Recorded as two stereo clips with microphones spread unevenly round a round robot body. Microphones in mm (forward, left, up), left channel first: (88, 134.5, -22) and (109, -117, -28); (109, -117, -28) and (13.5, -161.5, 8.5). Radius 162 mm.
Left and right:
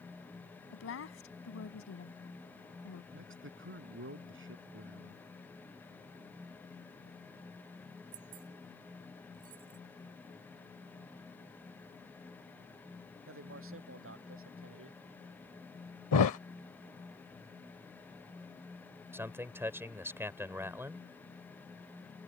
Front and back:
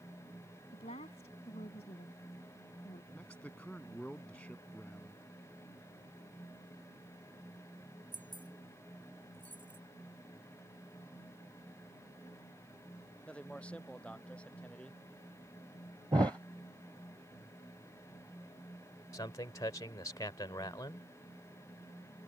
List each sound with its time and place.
0.7 s a woman speaking: 70° left
3.1 s a man speaking: 50° right
8.1 s keys jangling: 100° right
13.2 s a man speaking: 55° right
16.1 s a thud: 125° left
19.1 s a man speaking: 5° right